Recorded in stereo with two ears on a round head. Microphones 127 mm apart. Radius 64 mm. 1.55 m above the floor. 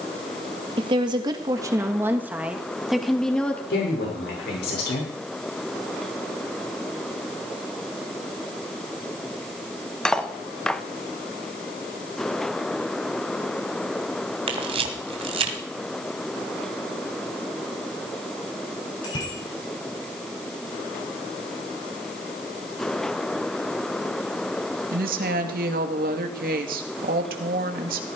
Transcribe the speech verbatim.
If there is a good fortune on one side, there can be no... Very well, my pretty sister. In his hand he held a leather case, all torn and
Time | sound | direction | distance
0.8 | a woman speaking | 35° right (ahead or behind) | 2 m
3.7 | a woman speaking | 80° left | 6 m
10.1 | cutlery clinking | 5° left (ahead or behind) | 0.7 m
14.5 | a camera shutter | 40° right (ahead or behind) | 2 m
19.0 | a bicycle bell | 30° left (ahead or behind) | 6.5 m
24.9 | a woman speaking | 70° right (ahead or behind) | 2.5 m